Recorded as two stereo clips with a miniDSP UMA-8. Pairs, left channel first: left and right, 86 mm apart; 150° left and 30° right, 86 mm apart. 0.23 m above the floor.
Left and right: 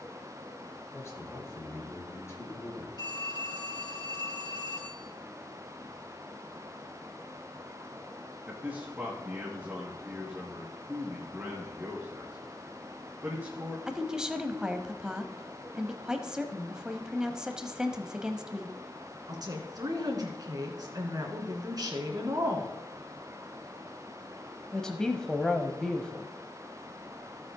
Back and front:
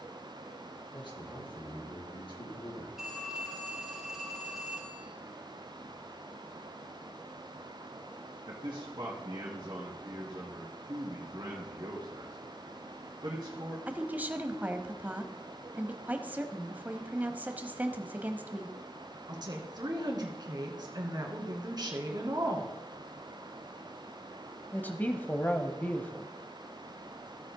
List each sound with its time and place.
0.9 s a man speaking: 145° left, 4.5 m
3.0 s a phone ringing: 55° left, 4 m
8.5 s a man speaking: 25° right, 2.5 m
13.9 s a woman speaking: 25° right, 1.0 m
19.3 s a woman speaking: 55° right, 2.5 m
24.7 s a man speaking: 155° left, 0.9 m